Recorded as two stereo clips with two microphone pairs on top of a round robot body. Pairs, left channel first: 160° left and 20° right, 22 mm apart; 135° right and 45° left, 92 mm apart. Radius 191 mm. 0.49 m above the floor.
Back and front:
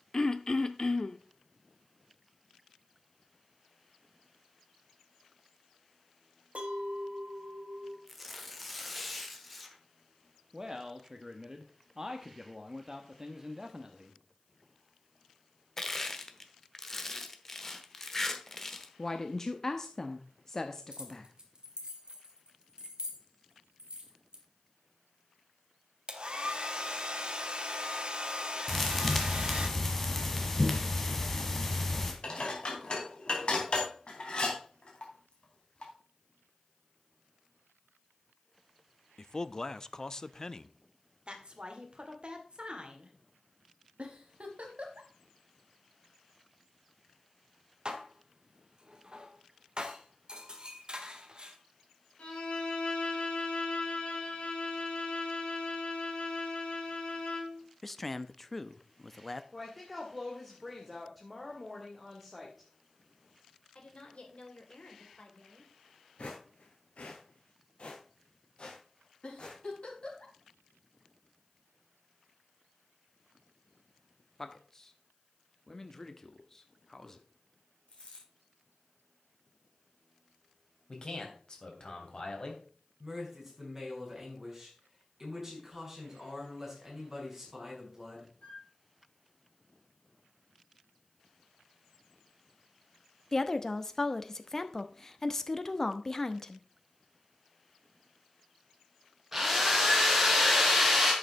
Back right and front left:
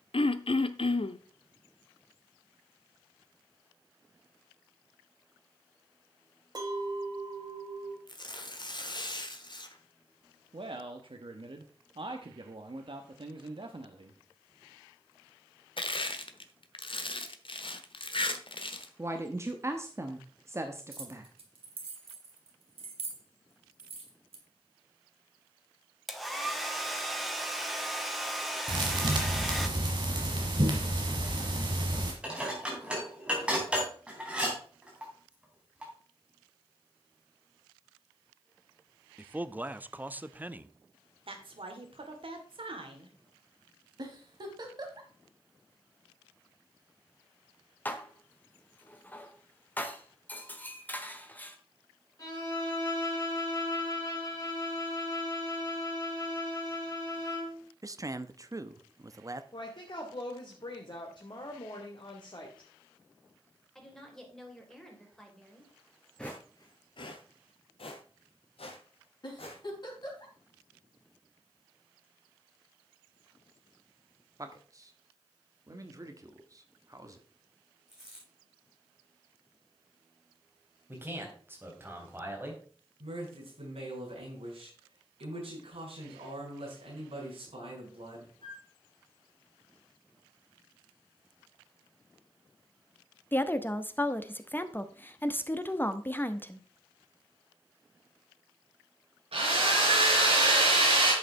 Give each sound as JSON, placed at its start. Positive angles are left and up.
{"t": 0.1, "sound": "throat clearing", "azimuth_deg": -140, "distance_m": 0.8}
{"t": 6.5, "sound": "a clink", "azimuth_deg": -5, "distance_m": 1.8}
{"t": 8.1, "sound": "tearing paper", "azimuth_deg": -110, "distance_m": 1.6}
{"t": 10.5, "sound": "a man speaking", "azimuth_deg": 50, "distance_m": 1.2}
{"t": 15.8, "sound": "crushing", "azimuth_deg": -130, "distance_m": 1.3}
{"t": 19.0, "sound": "a woman speaking", "azimuth_deg": 110, "distance_m": 1.1}
{"t": 20.9, "sound": "keys jangling", "azimuth_deg": 30, "distance_m": 2.0}
{"t": 26.1, "sound": "a hair dryer", "azimuth_deg": -55, "distance_m": 1.7}
{"t": 28.7, "sound": "a thud", "azimuth_deg": 85, "distance_m": 1.4}
{"t": 32.2, "sound": "dishes clattering", "azimuth_deg": 125, "distance_m": 3.5}
{"t": 39.2, "sound": "a man speaking", "azimuth_deg": 130, "distance_m": 0.8}
{"t": 41.3, "sound": "a woman speaking", "azimuth_deg": 20, "distance_m": 2.0}
{"t": 44.0, "sound": "a giggle", "azimuth_deg": 0, "distance_m": 1.2}
{"t": 47.9, "sound": "dishes clattering", "azimuth_deg": -70, "distance_m": 1.3}
{"t": 52.2, "sound": "a violin", "azimuth_deg": 175, "distance_m": 5.5}
{"t": 57.8, "sound": "a man speaking", "azimuth_deg": 100, "distance_m": 0.8}
{"t": 59.5, "sound": "a woman speaking", "azimuth_deg": -115, "distance_m": 2.0}
{"t": 63.8, "sound": "a woman speaking", "azimuth_deg": 150, "distance_m": 3.5}
{"t": 66.2, "sound": "footsteps", "azimuth_deg": 125, "distance_m": 0.6}
{"t": 69.2, "sound": "a giggle", "azimuth_deg": -170, "distance_m": 5.0}
{"t": 74.4, "sound": "a man speaking", "azimuth_deg": 100, "distance_m": 1.5}
{"t": 77.9, "sound": "a dropped coin", "azimuth_deg": 130, "distance_m": 4.0}
{"t": 80.9, "sound": "a man speaking", "azimuth_deg": 115, "distance_m": 3.5}
{"t": 83.0, "sound": "a man speaking", "azimuth_deg": 60, "distance_m": 5.5}
{"t": 88.4, "sound": "a flute", "azimuth_deg": -170, "distance_m": 3.0}
{"t": 93.3, "sound": "a woman speaking", "azimuth_deg": -155, "distance_m": 1.2}
{"t": 99.3, "sound": "a drill", "azimuth_deg": 60, "distance_m": 5.0}